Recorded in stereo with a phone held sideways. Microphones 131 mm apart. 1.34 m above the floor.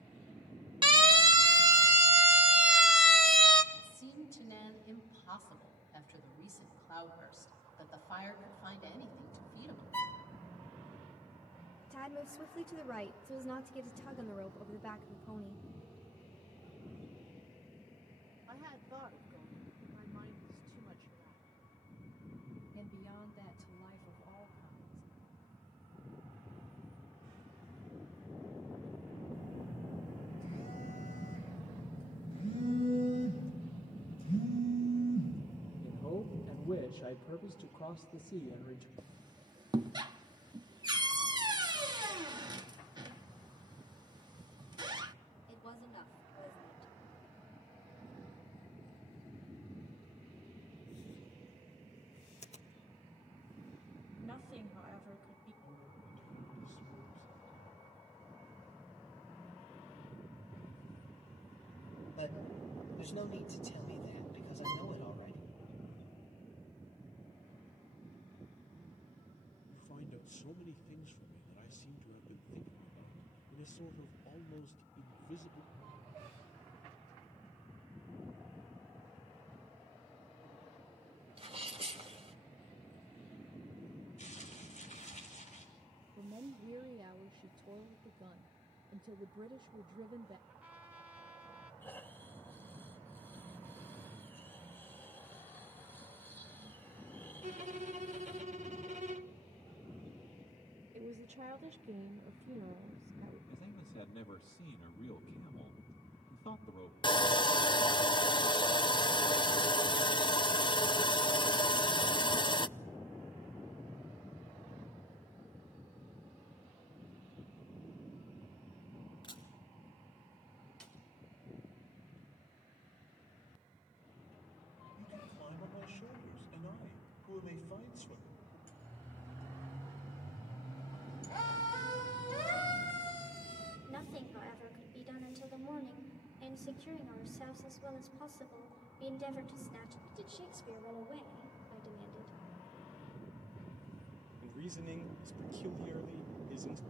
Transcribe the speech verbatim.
It seemed to Nan impossible, after the recent cloudburst, that the fire could find anything to feed him. Dad moved swiftly to the right, so as not to get a tug on the rope over the back of the pony. I had thought of going. My mind was too much around. And beyond that, to life of all kinds. In hope and wish, I purpose to cross the sea and return. Nothing, however, could be... But there's no need to tell me that, because I know it already. You find out so many things from me that I seem to have been thinking about in a sort of almost invisible... For many weary hours she toiled with the gun, until the British were driven back. It was a childish game of funerals. As Amos had never seen a real camel, he thought the rope... Who am a fine swimmer. Nothing, however, could be done until the morning, and securing ourselves as well as possible, we endeavored to snatch... Did Shakespeare run away? I demanded. And reasoning is peculiarly isn't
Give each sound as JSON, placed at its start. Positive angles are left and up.
{"t": 0.8, "sound": "a siren", "side_deg": -40, "distance_m": 2.0}
{"t": 3.7, "sound": "a woman speaking", "side_deg": 20, "distance_m": 7.0}
{"t": 9.9, "sound": "a violin", "side_deg": 20, "distance_m": 2.5}
{"t": 11.9, "sound": "a woman speaking", "side_deg": 5, "distance_m": 0.9}
{"t": 18.5, "sound": "a woman speaking", "side_deg": -30, "distance_m": 1.7}
{"t": 22.8, "sound": "a woman speaking", "side_deg": 25, "distance_m": 1.9}
{"t": 29.3, "sound": "a phone buzzing", "side_deg": 45, "distance_m": 9.5}
{"t": 35.8, "sound": "a man speaking", "side_deg": 40, "distance_m": 1.8}
{"t": 39.0, "sound": "a squeak", "side_deg": -35, "distance_m": 0.8}
{"t": 45.5, "sound": "a woman speaking", "side_deg": 45, "distance_m": 3.5}
{"t": 52.4, "sound": "a finger snap", "side_deg": 60, "distance_m": 1.1}
{"t": 54.2, "sound": "a woman speaking", "side_deg": -5, "distance_m": 6.0}
{"t": 55.6, "sound": "a man speaking", "side_deg": 70, "distance_m": 7.5}
{"t": 62.2, "sound": "a man speaking", "side_deg": 55, "distance_m": 6.0}
{"t": 64.6, "sound": "a violin", "side_deg": -25, "distance_m": 0.6}
{"t": 69.7, "sound": "a man speaking", "side_deg": 70, "distance_m": 1.2}
{"t": 75.7, "sound": "a phone buzzing", "side_deg": 0, "distance_m": 7.5}
{"t": 81.4, "sound": "a sneeze", "side_deg": -45, "distance_m": 3.5}
{"t": 84.2, "sound": "crumpling", "side_deg": 60, "distance_m": 10.0}
{"t": 86.2, "sound": "a woman speaking", "side_deg": -35, "distance_m": 0.5}
{"t": 90.5, "sound": "a trumpet", "side_deg": -15, "distance_m": 1.9}
{"t": 91.8, "sound": "snoring", "side_deg": 15, "distance_m": 1.5}
{"t": 97.4, "sound": "a violin", "side_deg": -65, "distance_m": 1.4}
{"t": 100.9, "sound": "a woman speaking", "side_deg": -60, "distance_m": 0.8}
{"t": 103.5, "sound": "a man speaking", "side_deg": 60, "distance_m": 1.3}
{"t": 107.0, "sound": "sawing", "side_deg": 40, "distance_m": 0.5}
{"t": 119.2, "sound": "a camera shutter", "side_deg": 35, "distance_m": 3.5}
{"t": 120.8, "sound": "a snare drum", "side_deg": 10, "distance_m": 5.5}
{"t": 125.0, "sound": "a man speaking", "side_deg": 70, "distance_m": 4.0}
{"t": 128.7, "sound": "a siren", "side_deg": 15, "distance_m": 7.5}
{"t": 133.9, "sound": "a woman speaking", "side_deg": 0, "distance_m": 5.5}
{"t": 140.1, "sound": "a woman speaking", "side_deg": -40, "distance_m": 4.5}
{"t": 144.4, "sound": "a man speaking", "side_deg": -85, "distance_m": 1.4}